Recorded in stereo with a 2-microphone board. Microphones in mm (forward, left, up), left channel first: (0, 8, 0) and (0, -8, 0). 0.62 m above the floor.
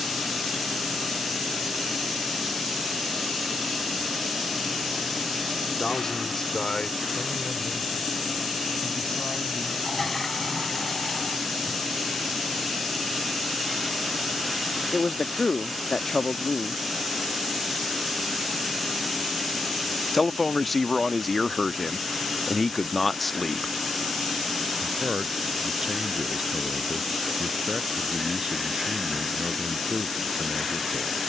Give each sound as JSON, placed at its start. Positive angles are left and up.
{"t": 5.8, "sound": "a man speaking", "side_deg": 20}
{"t": 9.8, "sound": "a toilet flushing", "side_deg": 10}
{"t": 14.9, "sound": "a man speaking", "side_deg": 35}
{"t": 20.1, "sound": "a man speaking", "side_deg": 5}
{"t": 24.8, "sound": "a man speaking", "side_deg": -45}